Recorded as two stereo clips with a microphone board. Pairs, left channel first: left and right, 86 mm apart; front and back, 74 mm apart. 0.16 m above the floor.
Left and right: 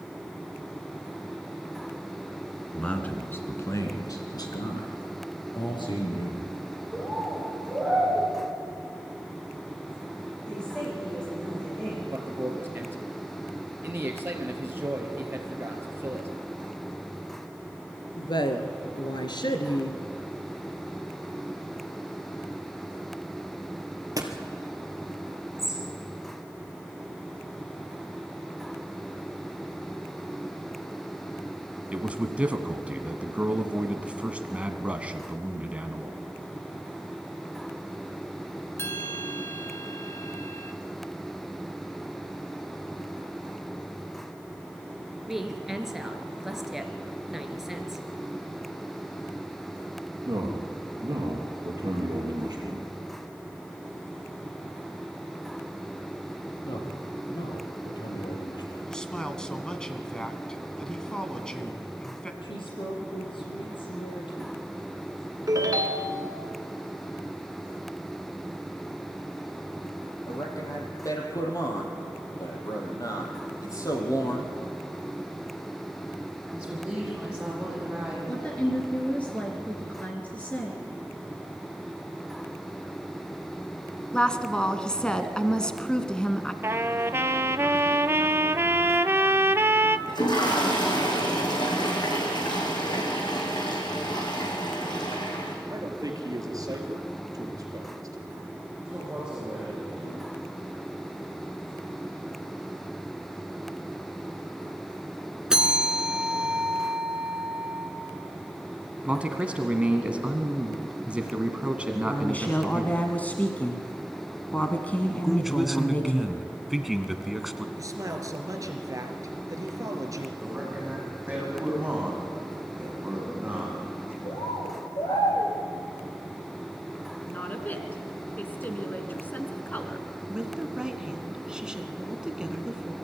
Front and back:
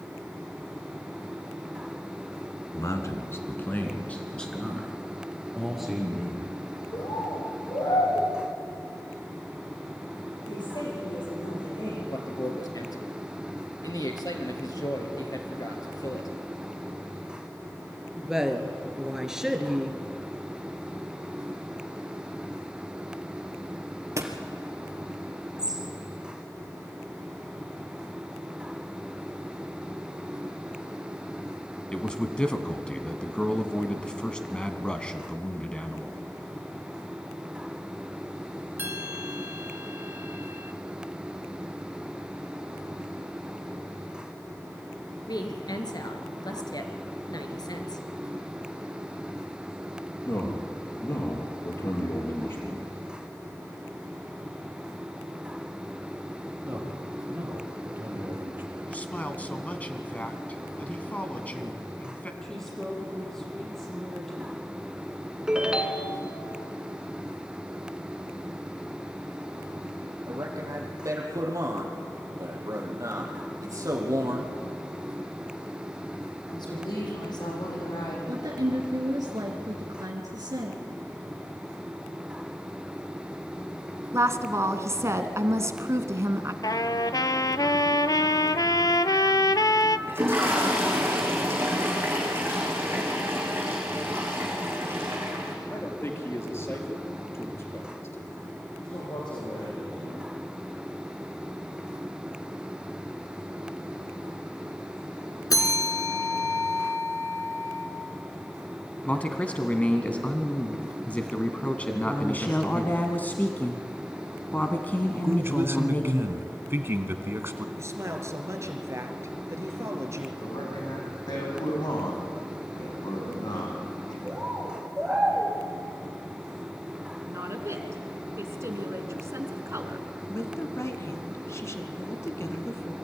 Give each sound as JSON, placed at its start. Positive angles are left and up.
{"t": 2.7, "sound": "a man speaking", "azimuth_deg": 15, "distance_m": 2.5}
{"t": 6.9, "sound": "a bird", "azimuth_deg": 5, "distance_m": 9.5}
{"t": 10.5, "sound": "a woman speaking", "azimuth_deg": 10, "distance_m": 10.0}
{"t": 12.1, "sound": "a man speaking", "azimuth_deg": -30, "distance_m": 3.0}
{"t": 18.2, "sound": "a woman speaking", "azimuth_deg": 100, "distance_m": 2.0}
{"t": 24.2, "sound": "a door slam", "azimuth_deg": -135, "distance_m": 2.5}
{"t": 25.6, "sound": "a bird", "azimuth_deg": 145, "distance_m": 4.0}
{"t": 31.9, "sound": "a man speaking", "azimuth_deg": -50, "distance_m": 1.1}
{"t": 38.8, "sound": "a bell", "azimuth_deg": 135, "distance_m": 1.8}
{"t": 45.3, "sound": "a woman speaking", "azimuth_deg": -5, "distance_m": 2.5}
{"t": 50.2, "sound": "a man speaking", "azimuth_deg": -40, "distance_m": 3.5}
{"t": 56.6, "sound": "a man speaking", "azimuth_deg": 120, "distance_m": 4.5}
{"t": 58.9, "sound": "a man speaking", "azimuth_deg": 25, "distance_m": 1.4}
{"t": 62.4, "sound": "a woman speaking", "azimuth_deg": 85, "distance_m": 5.5}
{"t": 65.5, "sound": "a ringtone", "azimuth_deg": -105, "distance_m": 1.4}
{"t": 70.3, "sound": "a man speaking", "azimuth_deg": 135, "distance_m": 4.5}
{"t": 76.5, "sound": "a woman speaking", "azimuth_deg": -10, "distance_m": 8.0}
{"t": 78.3, "sound": "a woman speaking", "azimuth_deg": 160, "distance_m": 2.5}
{"t": 84.1, "sound": "a woman speaking", "azimuth_deg": 165, "distance_m": 1.3}
{"t": 86.6, "sound": "a trumpet", "azimuth_deg": -30, "distance_m": 0.6}
{"t": 90.1, "sound": "a toilet flushing", "azimuth_deg": 120, "distance_m": 5.5}
{"t": 95.7, "sound": "a man speaking", "azimuth_deg": -50, "distance_m": 3.5}
{"t": 98.8, "sound": "a man speaking", "azimuth_deg": -10, "distance_m": 6.5}
{"t": 105.5, "sound": "a bell", "azimuth_deg": -10, "distance_m": 1.9}
{"t": 109.0, "sound": "a man speaking", "azimuth_deg": -40, "distance_m": 1.3}
{"t": 112.0, "sound": "a woman speaking", "azimuth_deg": 40, "distance_m": 1.3}
{"t": 115.2, "sound": "a man speaking", "azimuth_deg": -175, "distance_m": 1.3}
{"t": 117.8, "sound": "a man speaking", "azimuth_deg": -135, "distance_m": 2.0}
{"t": 120.4, "sound": "a man speaking", "azimuth_deg": -20, "distance_m": 8.0}
{"t": 124.2, "sound": "a bird", "azimuth_deg": 100, "distance_m": 7.0}
{"t": 127.3, "sound": "a woman speaking", "azimuth_deg": 150, "distance_m": 2.0}
{"t": 130.3, "sound": "a woman speaking", "azimuth_deg": -15, "distance_m": 1.6}